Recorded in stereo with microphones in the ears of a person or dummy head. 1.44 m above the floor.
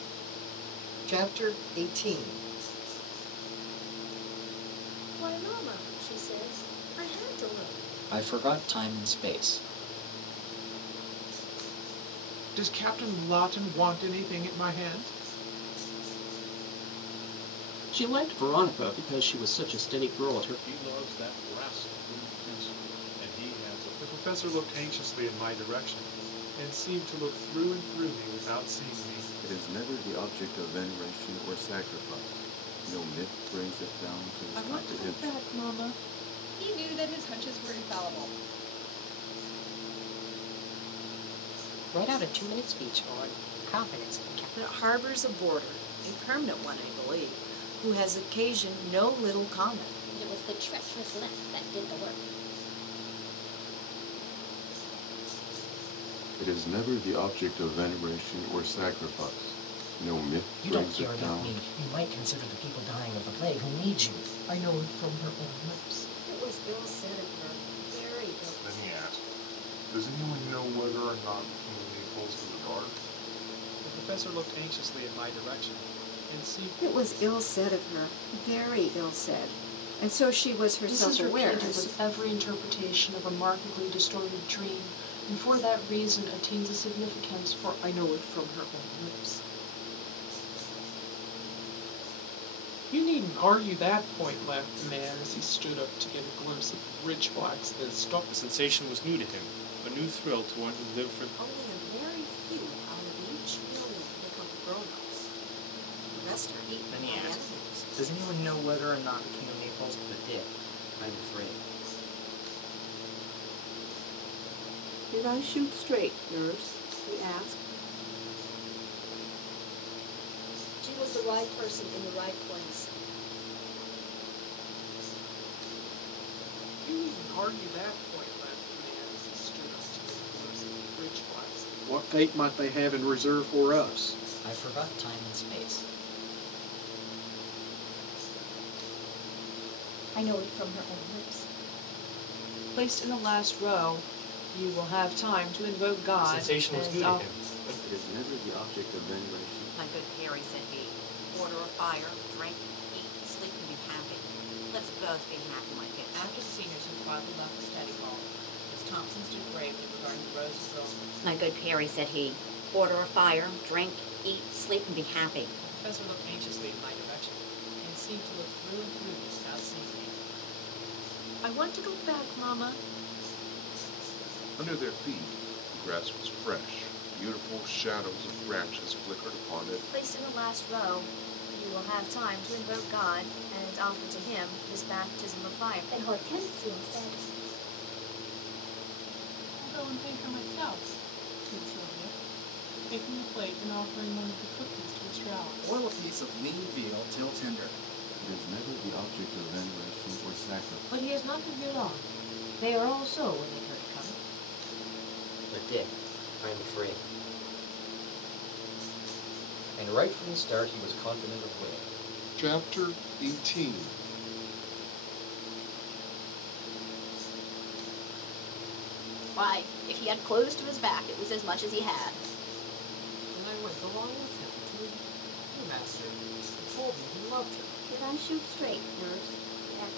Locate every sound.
1.1 s a man speaking: 40° right (ahead or behind), 1.1 m
5.2 s a woman speaking: 75° left (ahead or behind), 0.9 m
8.1 s a man speaking: 25° right (ahead or behind), 0.6 m
12.6 s a woman speaking: 55° right (ahead or behind), 0.6 m
17.9 s a woman speaking: 30° left (ahead or behind), 1.5 m
20.6 s a man speaking: 45° left (ahead or behind), 1.0 m
24.0 s a man speaking: 50° right (ahead or behind), 0.9 m
29.4 s a man speaking: 15° left (ahead or behind), 0.6 m
34.5 s a woman speaking: 25° left (ahead or behind), 0.7 m
36.6 s a woman speaking: 10° left (ahead or behind), 1.1 m
41.9 s a man speaking: 50° left (ahead or behind), 0.5 m
44.6 s a woman speaking: 75° right (ahead or behind), 0.6 m
50.1 s a woman speaking: 30° left (ahead or behind), 0.9 m
56.4 s a man speaking: 25° left (ahead or behind), 1.3 m
60.6 s a man speaking: 35° left (ahead or behind), 1.3 m
64.5 s a woman speaking: 30° left (ahead or behind), 1.3 m
66.3 s a woman speaking: 35° right (ahead or behind), 1.1 m
68.6 s a man speaking: 20° right (ahead or behind), 0.7 m
73.8 s a man speaking: 20° right (ahead or behind), 0.5 m
76.8 s a woman speaking: 75° left (ahead or behind), 0.7 m
80.9 s a woman speaking: 20° left (ahead or behind), 1.2 m
87.8 s a woman speaking: 80° left, 0.7 m
92.9 s a woman speaking: 45° left (ahead or behind), 0.8 m
98.3 s a man speaking: 40° right (ahead or behind), 0.6 m
101.4 s a woman speaking: 70° right (ahead or behind), 0.7 m
106.9 s a man speaking: 60° left (ahead or behind), 1.0 m
110.1 s a man speaking: 40° left (ahead or behind), 1.2 m
115.1 s a woman speaking: 40° right (ahead or behind), 0.6 m
120.8 s a woman speaking: 35° left (ahead or behind), 1.2 m
126.8 s a woman speaking: 65° left (ahead or behind), 0.8 m
131.9 s a man speaking: 40° right (ahead or behind), 0.5 m
134.4 s a man speaking: 35° left (ahead or behind), 1.3 m
140.2 s a woman speaking: 50° left (ahead or behind), 1.1 m
142.8 s a woman speaking: 50° left (ahead or behind), 0.9 m
146.2 s a man speaking: 25° left (ahead or behind), 1.1 m
147.8 s a man speaking: 40° right (ahead or behind), 0.8 m
149.8 s a woman speaking: 75° left (ahead or behind), 0.9 m
156.1 s a woman speaking: 45° right (ahead or behind), 1.1 m
161.2 s a woman speaking: 45° right (ahead or behind), 0.7 m
165.6 s a man speaking: 40° right (ahead or behind), 1.1 m
171.4 s a woman speaking: 65° left (ahead or behind), 0.7 m
174.6 s a man speaking: 5° left (ahead or behind), 0.5 m
179.9 s a woman speaking: 60° left (ahead or behind), 0.8 m
185.9 s a woman speaking: 40° right (ahead or behind), 0.8 m
189.6 s a woman speaking: 30° left (ahead or behind), 1.4 m
195.6 s a man speaking: 80° right, 0.7 m
198.2 s a man speaking: 35° right (ahead or behind), 0.9 m
200.9 s a woman speaking: 35° left (ahead or behind), 1.4 m
205.5 s a man speaking: 25° left (ahead or behind), 1.1 m
209.8 s a man speaking: 35° left (ahead or behind), 1.2 m
212.4 s a man speaking: 45° left (ahead or behind), 0.7 m
219.4 s a man speaking: 20° left (ahead or behind), 0.9 m
223.3 s a man speaking: 45° right (ahead or behind), 0.9 m
227.9 s a woman speaking: 60° right (ahead or behind), 0.7 m